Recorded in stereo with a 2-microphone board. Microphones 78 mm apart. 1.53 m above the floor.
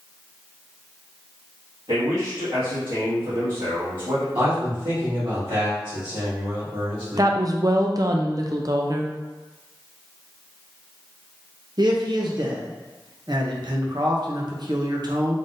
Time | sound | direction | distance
1.9 | a man speaking | 80° right | 1.9 m
4.3 | a man speaking | 80° right | 1.8 m
7.2 | a woman speaking | 50° right (ahead or behind) | 0.5 m
11.8 | a man speaking | 60° right (ahead or behind) | 0.8 m